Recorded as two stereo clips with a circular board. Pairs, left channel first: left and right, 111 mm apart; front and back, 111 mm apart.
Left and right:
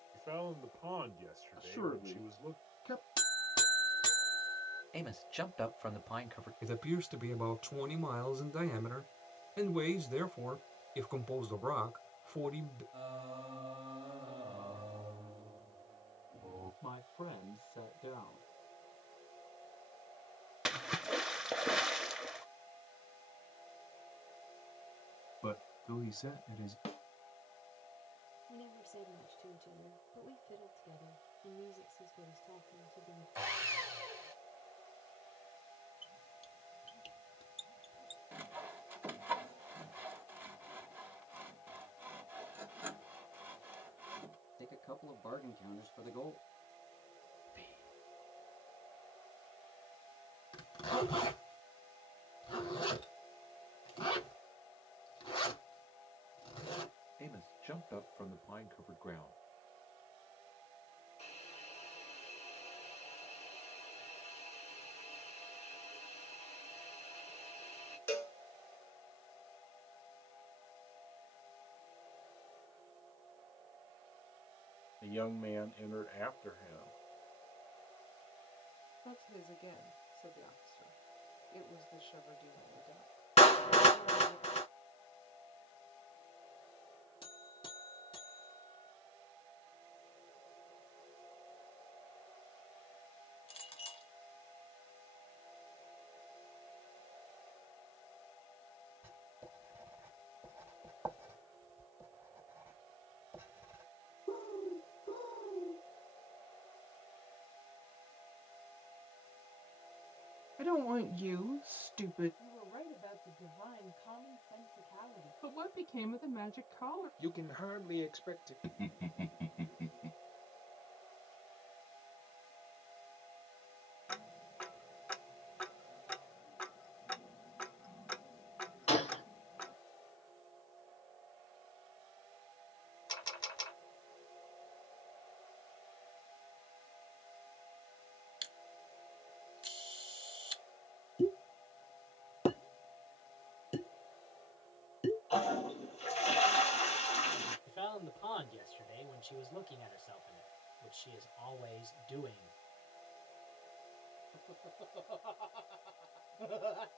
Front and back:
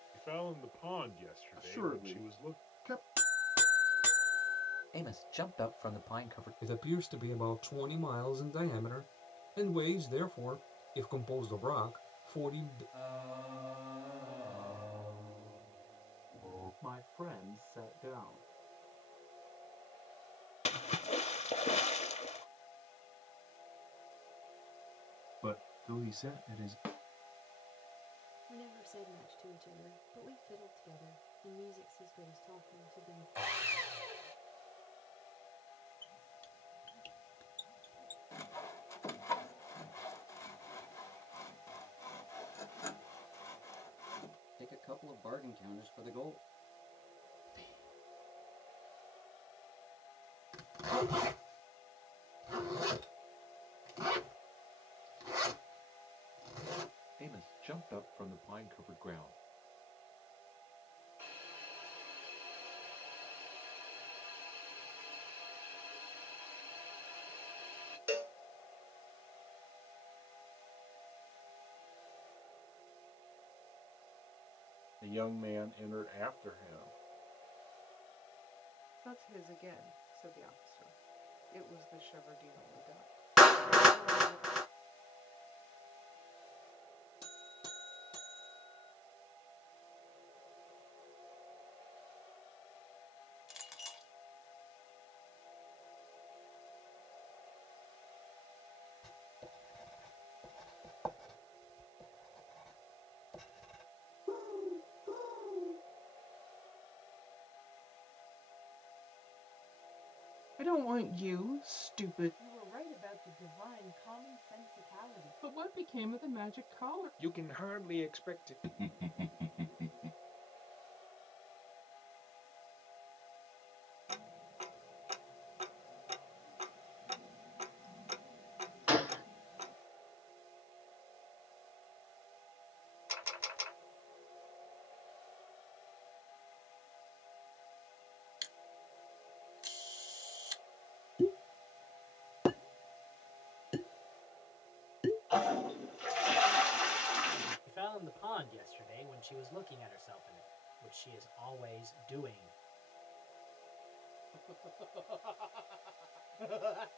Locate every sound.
0.1 s a man speaking: 70° right, 0.9 m
1.6 s a man speaking: 125° left, 3 m
3.2 s a buzzer: 110° left, 1.6 m
4.9 s a man speaking: straight ahead, 1.0 m
6.6 s a man speaking: 20° right, 1.3 m
12.9 s singing: 105° right, 1.0 m
16.8 s a man speaking: 115° left, 2.5 m
20.6 s a splash: 5° right, 0.7 m
25.4 s a man speaking: 135° left, 2.0 m
26.9 s a snare drum: 105° left, 1.4 m
28.5 s a woman speaking: 95° left, 3 m
33.4 s sawing: 130° right, 1.7 m
36.0 s a squeak: 75° left, 0.9 m
38.3 s sawing: 35° right, 0.8 m
44.6 s a man speaking: 140° left, 1.8 m
47.5 s whispering: 150° right, 1.1 m
50.5 s a zipper: 125° left, 2 m
57.2 s a man speaking: 120° left, 1.1 m
61.2 s a hiss: 110° left, 3 m
68.1 s a cowbell: 135° left, 1.7 m
75.0 s a man speaking: 145° left, 1.6 m
79.0 s a woman speaking: 105° left, 1.6 m
83.4 s a clap: 95° left, 2.5 m
87.2 s a buzzer: 130° left, 2.5 m
93.5 s a clink: 95° left, 1.4 m
99.0 s writing: 90° right, 1.4 m
104.3 s a bird: 125° left, 3 m
110.6 s a woman speaking: 120° right, 1.0 m
112.4 s a woman speaking: 100° left, 2.5 m
115.4 s a woman speaking: 140° left, 1.9 m
117.2 s a man speaking: 70° left, 1.1 m
118.6 s laughter: 140° left, 1.7 m
124.1 s ticking: 170° left, 0.8 m
128.9 s a gunshot: 105° left, 2 m
133.1 s a camera shutter: 120° left, 1.7 m
138.4 s a camera shutter: 125° right, 1.0 m
141.2 s a pop: 95° left, 2.0 m
145.3 s a toilet flushing: 100° left, 1.9 m
147.7 s a man speaking: 115° left, 2 m
154.3 s laughter: 95° left, 2.5 m